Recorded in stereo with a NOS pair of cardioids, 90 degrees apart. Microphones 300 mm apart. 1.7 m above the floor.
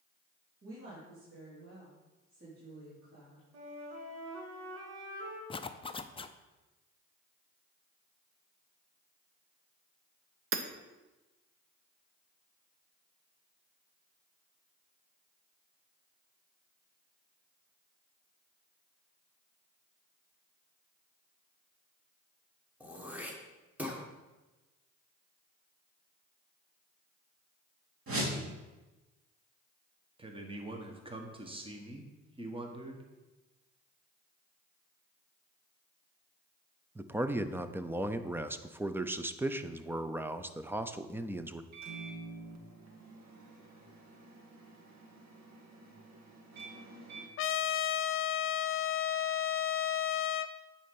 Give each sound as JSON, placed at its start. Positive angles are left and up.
{"t": 0.6, "sound": "a woman speaking", "azimuth_deg": -45, "distance_m": 3.0}
{"t": 3.5, "sound": "a flute", "azimuth_deg": -55, "distance_m": 2.5}
{"t": 5.5, "sound": "a zipper", "azimuth_deg": 20, "distance_m": 0.5}
{"t": 10.5, "sound": "hammering", "azimuth_deg": -45, "distance_m": 1.0}
{"t": 22.8, "sound": "throat clearing", "azimuth_deg": -5, "distance_m": 1.5}
{"t": 28.1, "sound": "a whoosh", "azimuth_deg": -50, "distance_m": 2.5}
{"t": 30.2, "sound": "a man speaking", "azimuth_deg": -20, "distance_m": 1.4}
{"t": 37.0, "sound": "a man speaking", "azimuth_deg": -5, "distance_m": 0.6}
{"t": 41.7, "sound": "a microwave", "azimuth_deg": -65, "distance_m": 1.7}
{"t": 47.4, "sound": "a trumpet", "azimuth_deg": 45, "distance_m": 0.6}